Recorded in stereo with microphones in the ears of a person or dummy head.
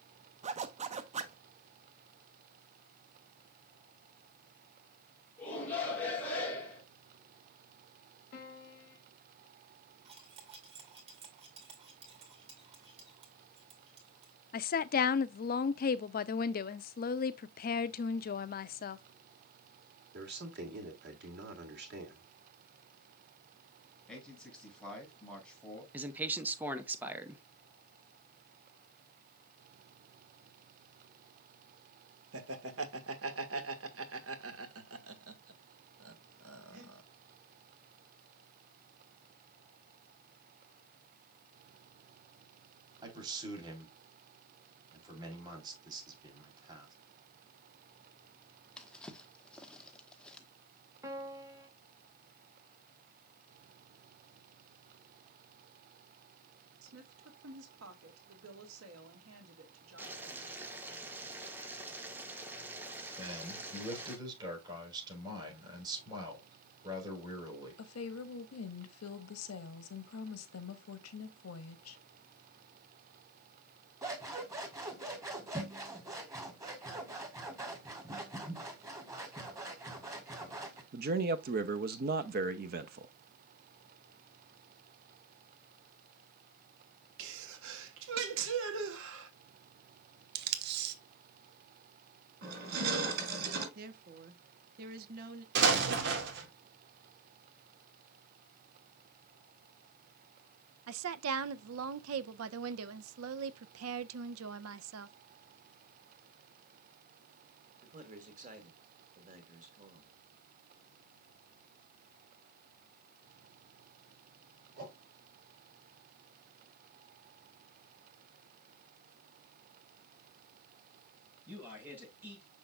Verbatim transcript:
I sat down at the long table by the window and slowly prepared to enjoy myself. There is something in it I do not understand. eighteen sixty-five, March fourth. His impatient scorn expired. I pursued him. For many months, this has been my task. Smith took from his pocket the bill of sale and handed it to Johnson. Then he lifted his dark eyes to mine and smiled, rather wearily. A favorable wind filled the sails and promised them a fortunate voyage. The journey up the river was not very eventful. Therefore, there is no... I sat down at the long table by the window and slowly prepared to enjoy myself. The punter is excited. The banker is calm. You are here to eat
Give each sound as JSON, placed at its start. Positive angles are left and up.
{"t": 0.4, "sound": "a zipper", "side_deg": -35, "distance_m": 0.6}
{"t": 5.4, "sound": "a shout", "side_deg": 10, "distance_m": 3.0}
{"t": 8.3, "sound": "a piano", "side_deg": 55, "distance_m": 2.0}
{"t": 10.1, "sound": "cutlery clinking", "side_deg": -30, "distance_m": 1.5}
{"t": 14.5, "sound": "a woman speaking", "side_deg": 45, "distance_m": 0.5}
{"t": 20.1, "sound": "a man speaking", "side_deg": -55, "distance_m": 2.0}
{"t": 24.1, "sound": "a man speaking", "side_deg": 5, "distance_m": 5.5}
{"t": 25.9, "sound": "a man speaking", "side_deg": -10, "distance_m": 1.0}
{"t": 32.3, "sound": "laughter", "side_deg": -65, "distance_m": 1.3}
{"t": 36.7, "sound": "breathing", "side_deg": -80, "distance_m": 2.5}
{"t": 43.0, "sound": "a man speaking", "side_deg": -25, "distance_m": 3.5}
{"t": 48.8, "sound": "a drawer", "side_deg": 5, "distance_m": 1.1}
{"t": 51.0, "sound": "a piano", "side_deg": -15, "distance_m": 0.9}
{"t": 56.8, "sound": "a woman speaking", "side_deg": -75, "distance_m": 2.0}
{"t": 60.0, "sound": "boiling", "side_deg": -10, "distance_m": 1.7}
{"t": 63.2, "sound": "a man speaking", "side_deg": -20, "distance_m": 4.0}
{"t": 67.8, "sound": "a woman speaking", "side_deg": 85, "distance_m": 1.2}
{"t": 74.0, "sound": "scissors", "side_deg": -15, "distance_m": 1.4}
{"t": 80.9, "sound": "a man speaking", "side_deg": -45, "distance_m": 0.6}
{"t": 87.2, "sound": "a sneeze", "side_deg": -75, "distance_m": 1.9}
{"t": 90.3, "sound": "tape being pulled", "side_deg": -55, "distance_m": 1.2}
{"t": 92.4, "sound": "crushing", "side_deg": -60, "distance_m": 6.0}
{"t": 93.8, "sound": "a woman speaking", "side_deg": -50, "distance_m": 1.1}
{"t": 95.5, "sound": "an explosion", "side_deg": -65, "distance_m": 2.0}
{"t": 100.9, "sound": "a woman speaking", "side_deg": -85, "distance_m": 0.6}
{"t": 107.8, "sound": "a man speaking", "side_deg": -40, "distance_m": 1.6}
{"t": 114.8, "sound": "a whoosh", "side_deg": -60, "distance_m": 4.5}
{"t": 121.5, "sound": "a man speaking", "side_deg": -10, "distance_m": 5.5}